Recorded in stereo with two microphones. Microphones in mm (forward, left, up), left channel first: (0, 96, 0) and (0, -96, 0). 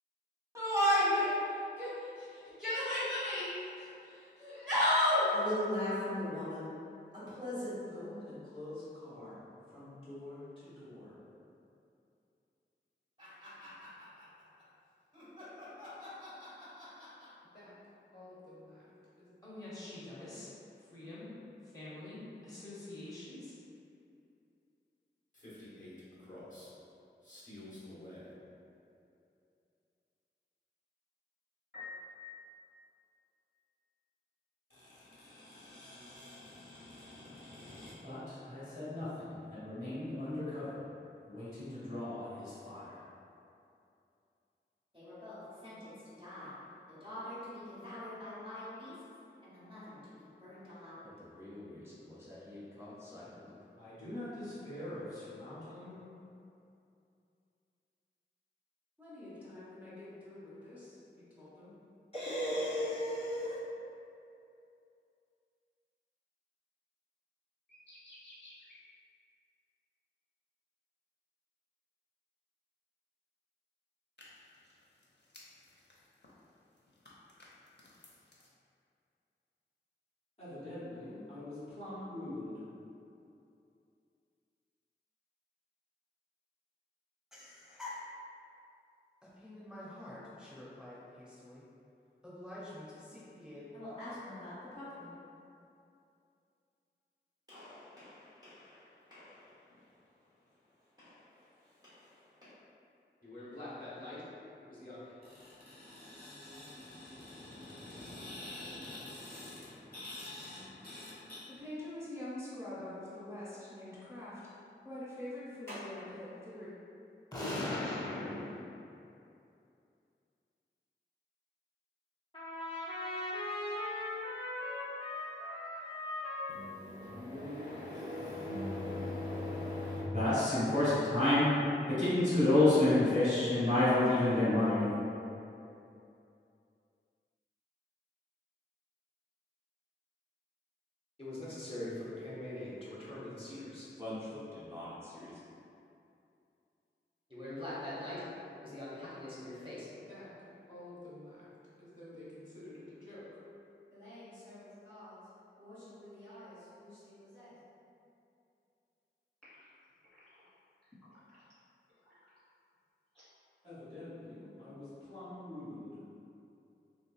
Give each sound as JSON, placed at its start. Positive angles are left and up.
{"t": 0.6, "sound": "a shout", "side_deg": -15, "distance_m": 0.9}
{"t": 5.3, "sound": "a woman speaking", "side_deg": -25, "distance_m": 1.8}
{"t": 7.9, "sound": "a woman speaking", "side_deg": 30, "distance_m": 1.6}
{"t": 13.2, "sound": "laughter", "side_deg": -25, "distance_m": 1.8}
{"t": 17.4, "sound": "a woman speaking", "side_deg": 55, "distance_m": 1.4}
{"t": 19.4, "sound": "a woman speaking", "side_deg": 20, "distance_m": 0.9}
{"t": 25.3, "sound": "a man speaking", "side_deg": 40, "distance_m": 1.1}
{"t": 31.7, "sound": "a piano", "side_deg": 60, "distance_m": 1.6}
{"t": 34.7, "sound": "a squeak", "side_deg": 60, "distance_m": 1.4}
{"t": 38.0, "sound": "a man speaking", "side_deg": -40, "distance_m": 1.7}
{"t": 44.9, "sound": "a woman speaking", "side_deg": -25, "distance_m": 1.5}
{"t": 51.0, "sound": "a man speaking", "side_deg": -15, "distance_m": 0.9}
{"t": 53.8, "sound": "a man speaking", "side_deg": 40, "distance_m": 1.2}
{"t": 59.0, "sound": "a woman speaking", "side_deg": -10, "distance_m": 1.0}
{"t": 62.1, "sound": "breathing", "side_deg": 35, "distance_m": 1.3}
{"t": 67.7, "sound": "a bird", "side_deg": 65, "distance_m": 0.6}
{"t": 74.2, "sound": "tearing paper", "side_deg": 65, "distance_m": 0.6}
{"t": 80.4, "sound": "a man speaking", "side_deg": 30, "distance_m": 1.6}
{"t": 87.3, "sound": "breathing", "side_deg": -5, "distance_m": 0.5}
{"t": 89.2, "sound": "a man speaking", "side_deg": -5, "distance_m": 0.7}
{"t": 93.7, "sound": "a woman speaking", "side_deg": 30, "distance_m": 1.5}
{"t": 97.5, "sound": "a gunshot", "side_deg": -20, "distance_m": 1.4}
{"t": 103.2, "sound": "a man speaking", "side_deg": 45, "distance_m": 1.2}
{"t": 105.2, "sound": "a squeak", "side_deg": 50, "distance_m": 1.0}
{"t": 111.5, "sound": "a woman speaking", "side_deg": -15, "distance_m": 0.8}
{"t": 115.7, "sound": "a clap", "side_deg": 15, "distance_m": 1.8}
{"t": 117.3, "sound": "a gunshot", "side_deg": 20, "distance_m": 0.6}
{"t": 122.3, "sound": "a trumpet", "side_deg": 25, "distance_m": 0.6}
{"t": 126.5, "sound": "a microwave", "side_deg": -20, "distance_m": 0.8}
{"t": 130.1, "sound": "a man speaking", "side_deg": -40, "distance_m": 1.7}
{"t": 141.2, "sound": "a man speaking", "side_deg": 30, "distance_m": 0.9}
{"t": 143.9, "sound": "a man speaking", "side_deg": -15, "distance_m": 0.7}
{"t": 147.3, "sound": "a man speaking", "side_deg": -25, "distance_m": 0.9}
{"t": 150.0, "sound": "a woman speaking", "side_deg": 40, "distance_m": 1.1}
{"t": 153.9, "sound": "a woman speaking", "side_deg": -10, "distance_m": 1.5}
{"t": 159.4, "sound": "a gasp", "side_deg": 5, "distance_m": 1.7}
{"t": 163.6, "sound": "a man speaking", "side_deg": 30, "distance_m": 1.9}